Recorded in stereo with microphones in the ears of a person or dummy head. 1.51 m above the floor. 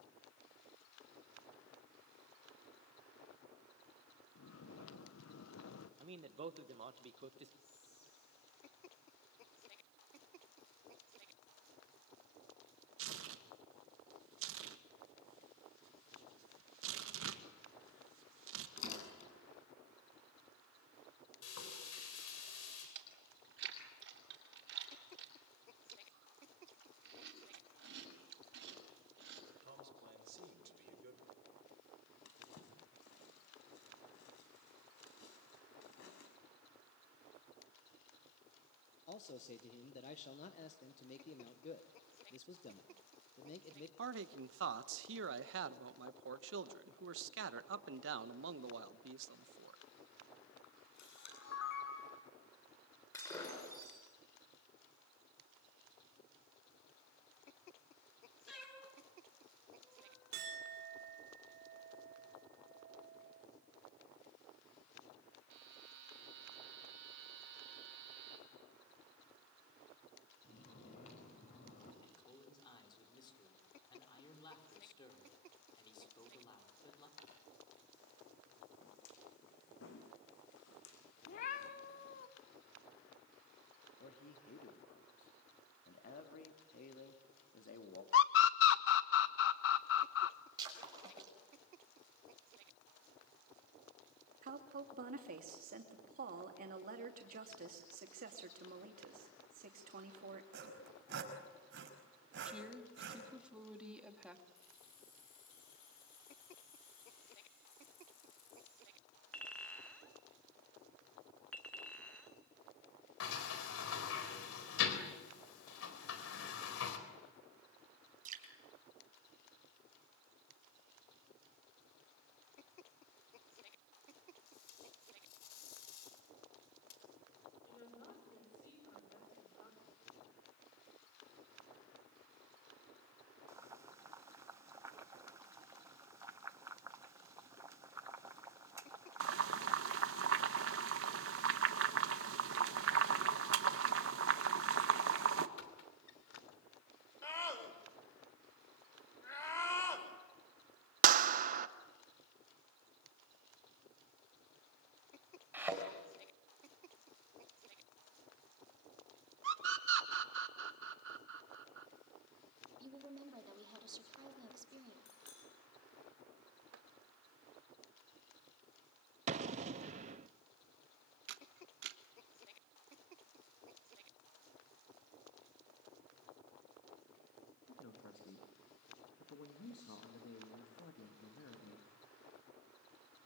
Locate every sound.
4.3 s snoring: 85° left, 1.0 m
6.0 s a man speaking: 35° right (ahead or behind), 1.0 m
7.6 s whispering: 35° left (ahead or behind), 2 m
13.0 s tearing paper: 80° right, 1.9 m
18.8 s tearing paper: 45° left (ahead or behind), 8 m
21.4 s frying: 90° left, 8 m
22.9 s chewing: 65° right (ahead or behind), 7 m
29.6 s a man speaking: 55° right (ahead or behind), 6 m
32.2 s a drawer: 65° left (ahead or behind), 5 m
39.1 s a man speaking: 40° left (ahead or behind), 1.3 m
44.0 s a man speaking: 75° right (ahead or behind), 1.2 m
50.6 s a camera shutter: 70° left (ahead or behind), 8 m
53.1 s breaking glass: 20° left (ahead or behind), 5.5 m
58.5 s a cat meowing: centre (ahead or behind), 9.5 m
60.3 s a clink: 55° right (ahead or behind), 3 m
65.5 s a buzzer: 70° right (ahead or behind), 4 m
70.4 s snoring: 45° left (ahead or behind), 5.5 m
72.0 s a man speaking: 25° left (ahead or behind), 5.5 m
77.2 s footsteps: 65° left (ahead or behind), 5 m; by 81.7 s 75° left (ahead or behind), 7 m
81.3 s a cat meowing: 40° left (ahead or behind), 1.5 m
84.0 s a man speaking: 50° left (ahead or behind), 2 m
88.1 s a scream: 75° left (ahead or behind), 0.8 m
90.6 s breaking glass: 25° right (ahead or behind), 5.5 m
94.4 s a woman speaking: 45° right (ahead or behind), 2.5 m
100.5 s sawing: 70° right (ahead or behind), 5 m
102.5 s a woman speaking: 5° right (ahead or behind), 2.5 m
104.5 s keys jangling: 50° left (ahead or behind), 5.5 m
109.3 s a clink: 5° left (ahead or behind), 0.9 m
113.2 s a sliding door: 80° left, 4 m
118.2 s dripping: 45° right (ahead or behind), 3.5 m
124.5 s tape being pulled: 55° left (ahead or behind), 4.5 m
127.7 s a woman speaking: 25° left (ahead or behind), 6 m
133.5 s boiling: 15° right (ahead or behind), 0.7 m
139.2 s boiling: 80° right, 1.5 m
145.6 s a squeak: 70° left (ahead or behind), 2.5 m
147.2 s a scream: 15° left (ahead or behind), 6 m
151.0 s a clap: 45° right (ahead or behind), 0.8 m
155.5 s a thud: 10° right (ahead or behind), 4 m
159.4 s a scream: 70° right (ahead or behind), 2.5 m
162.8 s a woman speaking: 25° right (ahead or behind), 3 m
165.1 s a bicycle bell: 75° left (ahead or behind), 6 m
166.7 s chopping: 80° right, 2.0 m
169.3 s an explosion: 40° right (ahead or behind), 0.6 m
171.3 s a camera shutter: 60° right (ahead or behind), 1.0 m
177.7 s a man speaking: 65° left (ahead or behind), 2.5 m